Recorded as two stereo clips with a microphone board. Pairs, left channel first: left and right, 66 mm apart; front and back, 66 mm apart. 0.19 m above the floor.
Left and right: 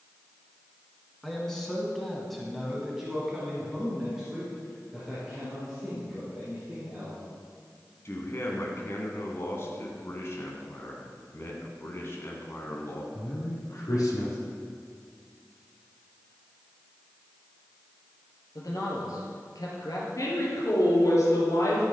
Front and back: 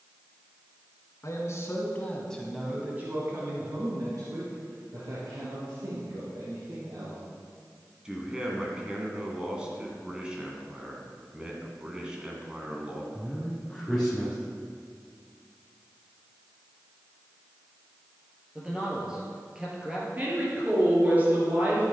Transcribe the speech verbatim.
I am so glad to know that you are coming home next week that I cannot think of anything else. To him, Canada lost to the British Empire meant a British Empire lost. Merry Christmas. The Nautilus kept gravity. Henry Cole was the wife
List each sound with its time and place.
1.2 s a man speaking: 10° left, 2 m; by 7.2 s 170° right, 6.5 m
8.1 s a man speaking: 110° left, 1.9 m
13.1 s a man speaking: 90° left, 2.5 m
18.6 s a man speaking: 100° left, 3 m
20.2 s a woman speaking: 120° left, 3.5 m